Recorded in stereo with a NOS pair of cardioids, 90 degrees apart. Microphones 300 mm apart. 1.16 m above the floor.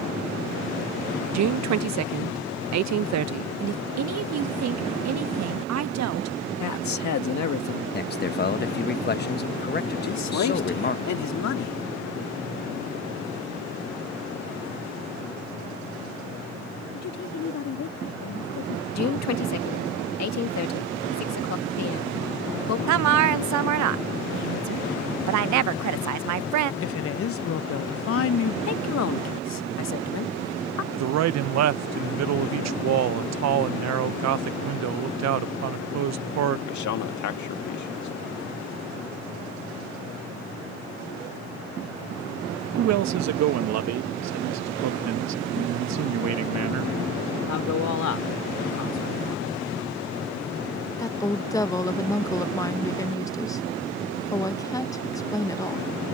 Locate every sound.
1.3 s a woman speaking: 65° right
3.6 s a woman speaking: 60° right
6.6 s a man speaking: 70° left
7.9 s a man speaking: 35° left
10.1 s a man speaking: 65° left
16.9 s a woman speaking: 65° left
18.9 s a woman speaking: 60° left
22.9 s a woman speaking: 70° right
26.8 s a woman speaking: 50° left
28.7 s a woman speaking: 65° left
30.9 s a man speaking: 65° right
36.7 s a man speaking: 70° left
42.8 s a man speaking: 60° right
47.5 s a man speaking: 70° left
51.0 s a woman speaking: 10° left